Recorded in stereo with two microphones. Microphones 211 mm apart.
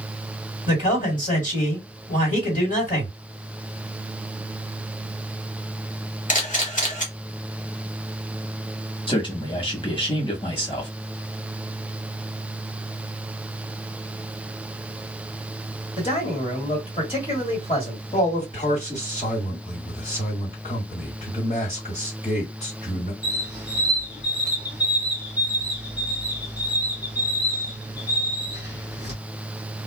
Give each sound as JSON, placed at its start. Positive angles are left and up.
{"t": 0.7, "sound": "a man speaking", "side_deg": 40, "distance_m": 2.0}
{"t": 6.3, "sound": "a camera shutter", "side_deg": 35, "distance_m": 0.9}
{"t": 9.1, "sound": "a man speaking", "side_deg": 25, "distance_m": 1.2}
{"t": 16.0, "sound": "a man speaking", "side_deg": 30, "distance_m": 1.7}
{"t": 18.1, "sound": "a man speaking", "side_deg": 35, "distance_m": 1.8}
{"t": 23.2, "sound": "a squeak", "side_deg": 50, "distance_m": 1.4}